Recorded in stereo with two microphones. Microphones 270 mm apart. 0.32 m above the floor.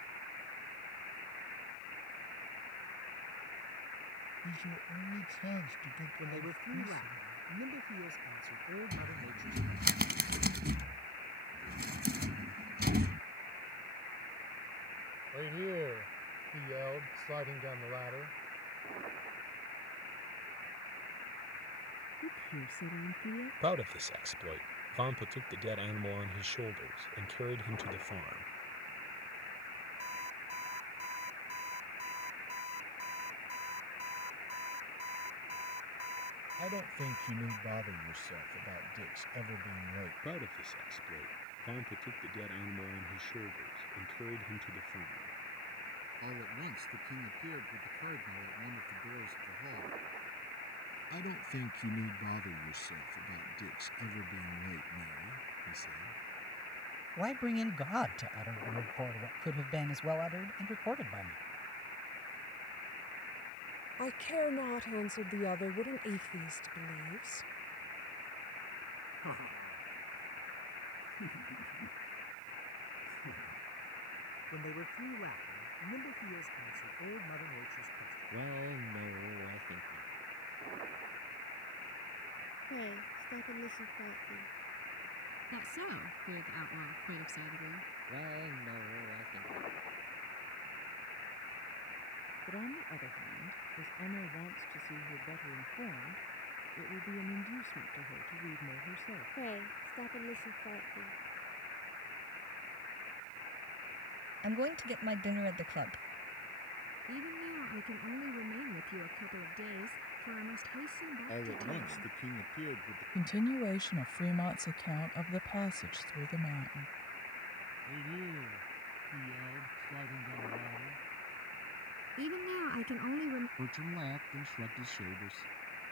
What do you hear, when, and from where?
4.4 s a man speaking: 45° left (ahead or behind)
6.2 s a man speaking: 70° right (ahead or behind)
8.9 s a cupboard door: 40° right (ahead or behind)
15.3 s a man speaking: 15° right (ahead or behind)
22.2 s a woman speaking: 65° left (ahead or behind)
23.6 s a man speaking: 25° right (ahead or behind)
30.0 s an alarm clock: 70° left (ahead or behind)
36.6 s a man speaking: 35° right (ahead or behind)
40.2 s a man speaking: 5° left (ahead or behind)
46.2 s a man speaking: 40° right (ahead or behind)
51.1 s a man speaking: 40° left (ahead or behind)
57.2 s a man speaking: centre (ahead or behind)
64.0 s a woman speaking: 30° left (ahead or behind)
69.2 s laughter: 80° left
74.5 s a man speaking: 60° left (ahead or behind)
78.3 s a man speaking: 65° right (ahead or behind)
82.7 s a woman speaking: 50° left (ahead or behind)
85.5 s a woman speaking: 70° right (ahead or behind)
88.1 s a man speaking: 40° right (ahead or behind)
92.5 s a woman speaking: 30° left (ahead or behind)
99.4 s a woman speaking: 30° left (ahead or behind)
104.4 s a woman speaking: 45° right (ahead or behind)
107.1 s a woman speaking: 60° right (ahead or behind)
111.3 s a man speaking: 30° left (ahead or behind)
113.2 s a woman speaking: 15° left (ahead or behind)
117.9 s a man speaking: 25° right (ahead or behind)
122.2 s a woman speaking: 55° right (ahead or behind)
123.6 s a man speaking: 25° right (ahead or behind)